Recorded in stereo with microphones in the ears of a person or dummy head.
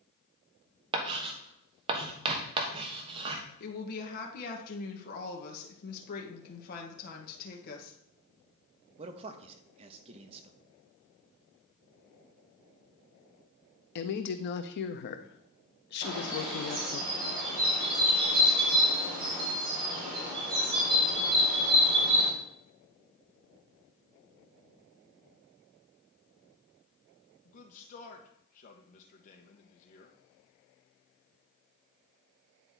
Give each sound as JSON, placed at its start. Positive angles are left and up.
{"t": 0.9, "sound": "writing", "side_deg": -30, "distance_m": 1.1}
{"t": 3.6, "sound": "a woman speaking", "side_deg": 50, "distance_m": 1.3}
{"t": 9.0, "sound": "a man speaking", "side_deg": -35, "distance_m": 0.8}
{"t": 13.9, "sound": "a woman speaking", "side_deg": 55, "distance_m": 0.6}
{"t": 16.0, "sound": "a bird", "side_deg": -30, "distance_m": 3.5}
{"t": 27.4, "sound": "a man speaking", "side_deg": 45, "distance_m": 1.4}